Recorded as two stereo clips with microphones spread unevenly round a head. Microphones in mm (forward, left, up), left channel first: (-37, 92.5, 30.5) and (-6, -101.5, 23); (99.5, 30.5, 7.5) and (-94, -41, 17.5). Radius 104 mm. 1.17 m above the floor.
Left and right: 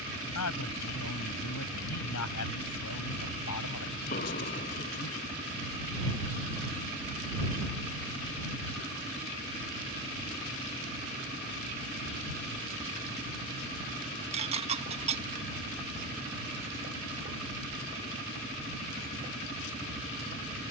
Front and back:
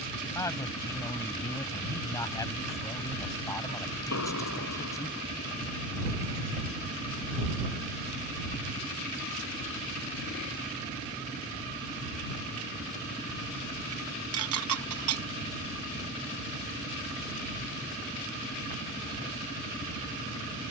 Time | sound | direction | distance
0.3 | a man speaking | 95° left | ?
4.1 | an explosion | 45° left | ?
14.3 | dishes clattering | 140° right | ?